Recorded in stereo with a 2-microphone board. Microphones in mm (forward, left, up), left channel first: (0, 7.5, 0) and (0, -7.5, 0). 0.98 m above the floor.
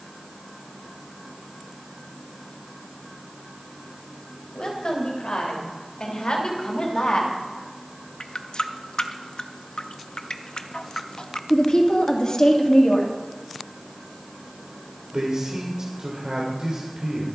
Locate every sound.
4.5 s a woman speaking: 80° left, 5 m; by 7.3 s 65° left (ahead or behind), 3.5 m
8.2 s a running tap: 70° left (ahead or behind), 0.8 m
11.5 s a woman speaking: 55° left (ahead or behind), 2.5 m
15.1 s a man speaking: 55° right (ahead or behind), 2.5 m